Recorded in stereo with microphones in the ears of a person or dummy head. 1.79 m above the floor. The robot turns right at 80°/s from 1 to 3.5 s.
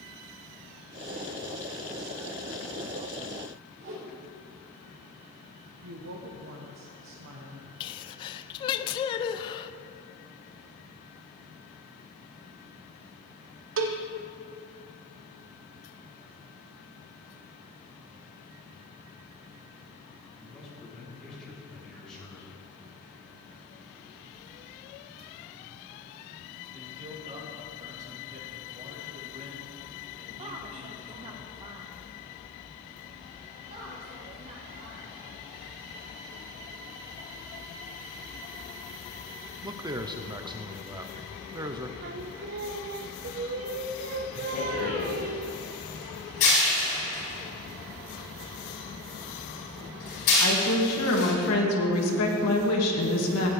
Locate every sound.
3.8 s a whoosh: 65° right (ahead or behind), 3.5 m
5.8 s a woman speaking: 65° right (ahead or behind), 0.9 m
7.8 s a sneeze: 25° left (ahead or behind), 0.6 m
13.8 s a cowbell: 65° right (ahead or behind), 0.8 m
20.4 s a man speaking: 5° left (ahead or behind), 4 m
26.7 s a man speaking: 35° right (ahead or behind), 2.5 m
30.4 s a woman speaking: 25° right (ahead or behind), 0.6 m
33.7 s a woman speaking: 45° right (ahead or behind), 3.5 m
39.6 s a man speaking: 15° right (ahead or behind), 0.5 m
42.0 s singing: 45° right (ahead or behind), 0.5 m
44.5 s a rattle: 70° left (ahead or behind), 4 m
50.4 s a woman speaking: 85° left, 2 m